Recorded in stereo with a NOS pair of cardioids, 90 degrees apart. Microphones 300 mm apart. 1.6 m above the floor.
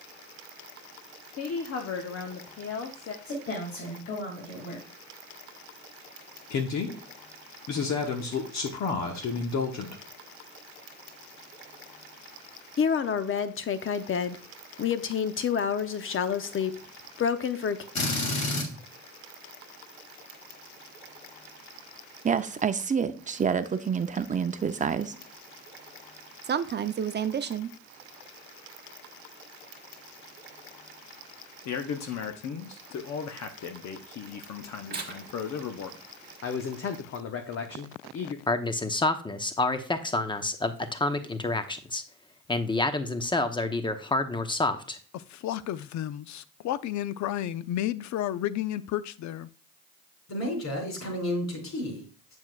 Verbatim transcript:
Katie hovered around the pale, set... Sit down, sir. Go on with your work. Indeed. Missus Adams looked surprised and indulgent. Here on our red trachyte bed, we obtained two hours of shallow sleep, broken for... Yes, I see it, she added, looking intently into his eyes. Sometimes it was ambition. They are good Samaritans to all the half-dead bait Katie from time to time throws overboard. I was intent upon the recollection, eager... Hardness and softness are effects on us of atomic interactions, and the atoms themselves are neither hard nor soft. A flock of them, squawking and crying, made for our rigging and perch there. The Major is coming in to tea.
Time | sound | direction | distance
1.4 | a woman speaking | 55° left | 1.0 m
3.2 | a woman speaking | 50° left | 2.5 m
6.5 | a woman speaking | 65° left | 1.1 m
12.8 | a woman speaking | 45° left | 0.8 m
17.9 | a drill | 65° left | 3 m
22.2 | a woman speaking | 25° right | 0.6 m
26.4 | a woman speaking | 35° right | 0.6 m
31.6 | a man speaking | 65° left | 0.8 m
34.9 | tearing paper | 30° right | 1.8 m
36.4 | a man speaking | 45° left | 0.8 m
38.5 | a man speaking | 15° left | 0.9 m
45.1 | a man speaking | 70° left | 0.5 m
50.3 | a man speaking | 65° left | 3.5 m